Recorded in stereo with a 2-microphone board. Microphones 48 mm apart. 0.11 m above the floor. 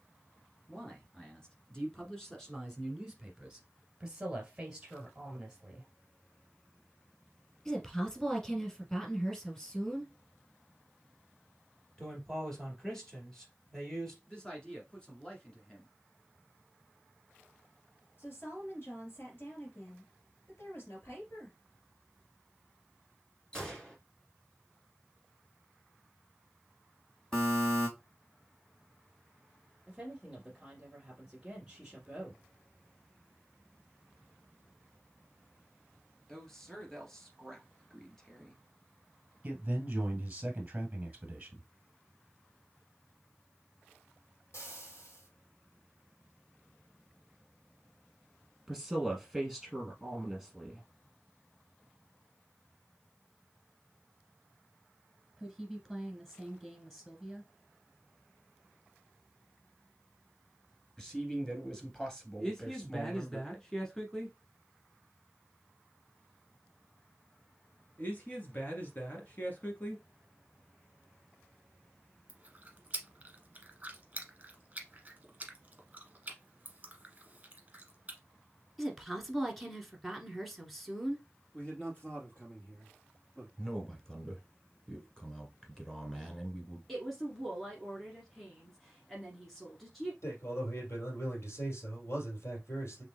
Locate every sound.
0.7 s a man speaking: 20° left (ahead or behind), 1.7 m; by 3.7 s 5° right (ahead or behind), 1.4 m
4.0 s a woman speaking: 15° right (ahead or behind), 2 m
7.7 s a woman speaking: 15° left (ahead or behind), 2 m
12.0 s a man speaking: 10° left (ahead or behind), 2.5 m
14.3 s a man speaking: 20° left (ahead or behind), 1.3 m
18.2 s a woman speaking: 50° left (ahead or behind), 3 m
23.5 s a gunshot: 15° left (ahead or behind), 1.9 m
27.3 s a buzzer: 15° left (ahead or behind), 2.5 m
29.9 s a woman speaking: 5° right (ahead or behind), 1.8 m
36.3 s a woman speaking: 10° left (ahead or behind), 1.7 m
39.4 s a man speaking: 25° right (ahead or behind), 2.0 m
44.5 s frying: 70° left (ahead or behind), 2.5 m
48.7 s a woman speaking: 5° left (ahead or behind), 1.6 m
55.4 s a woman speaking: 5° left (ahead or behind), 1.7 m
61.0 s a man speaking: 15° left (ahead or behind), 1.8 m
62.4 s a man speaking: 10° left (ahead or behind), 1.1 m
68.0 s a man speaking: 40° left (ahead or behind), 1.9 m
72.3 s chewing: 30° right (ahead or behind), 1.4 m
78.8 s a woman speaking: centre (ahead or behind), 1.1 m
81.5 s a man speaking: 25° left (ahead or behind), 2.5 m
83.6 s a man speaking: 15° left (ahead or behind), 1.5 m
86.9 s a woman speaking: 5° left (ahead or behind), 1.2 m
90.2 s a man speaking: 60° left (ahead or behind), 3 m